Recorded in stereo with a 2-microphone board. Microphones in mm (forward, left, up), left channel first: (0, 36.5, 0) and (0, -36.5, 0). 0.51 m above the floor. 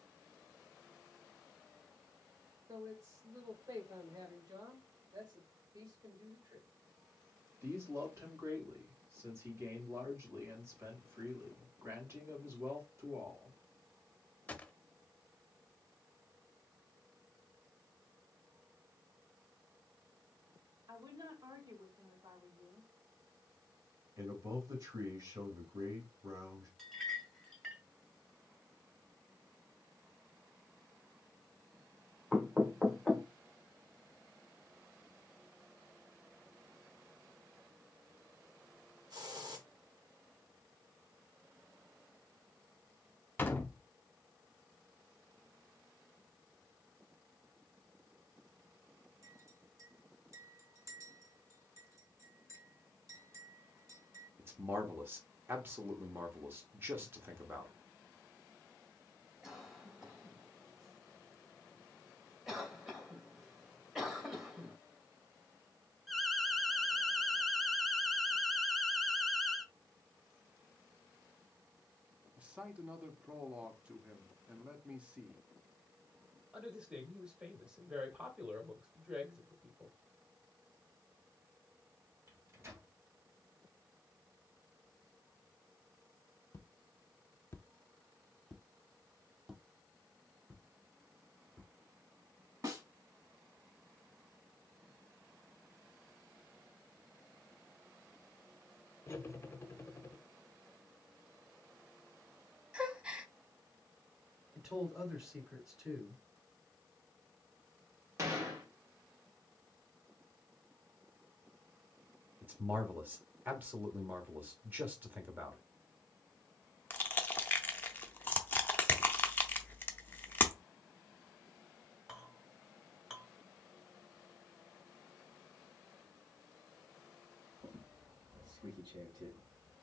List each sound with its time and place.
2.7 s a woman speaking: 40° right (ahead or behind), 2.0 m; by 6.7 s 60° right (ahead or behind), 2.5 m
7.6 s a man speaking: 35° right (ahead or behind), 2.5 m
14.5 s a gunshot: 20° left (ahead or behind), 0.6 m
20.9 s a woman speaking: 60° right (ahead or behind), 2 m
24.2 s a man speaking: 50° right (ahead or behind), 2 m
26.8 s a clink: 5° left (ahead or behind), 1.5 m
32.3 s knocking: centre (ahead or behind), 1.5 m
39.1 s a hiss: 60° right (ahead or behind), 1.1 m
43.4 s a door slam: 30° left (ahead or behind), 0.7 m
49.2 s a clink: 45° right (ahead or behind), 3 m
54.4 s a man speaking: 25° right (ahead or behind), 1.3 m
59.4 s a cough: 5° right (ahead or behind), 2.5 m
66.1 s an alarm: centre (ahead or behind), 0.5 m
72.4 s a man speaking: 15° right (ahead or behind), 1.0 m
76.5 s a woman speaking: 15° right (ahead or behind), 1.5 m
82.3 s a microwave: 35° right (ahead or behind), 1.1 m
86.5 s footsteps: 35° left (ahead or behind), 0.7 m; by 91.7 s 10° right (ahead or behind), 2.5 m
92.6 s a snare drum: 40° right (ahead or behind), 1.3 m
99.1 s cutlery clinking: 35° left (ahead or behind), 0.8 m
102.7 s a gasp: 15° right (ahead or behind), 0.7 m
104.5 s a man speaking: 5° right (ahead or behind), 1.8 m
108.2 s a gunshot: 40° right (ahead or behind), 1.5 m
112.4 s a man speaking: 25° right (ahead or behind), 1.4 m
116.9 s crushing: 25° left (ahead or behind), 0.6 m
122.1 s a clink: 10° right (ahead or behind), 2.5 m
127.6 s a squeak: 75° right (ahead or behind), 2 m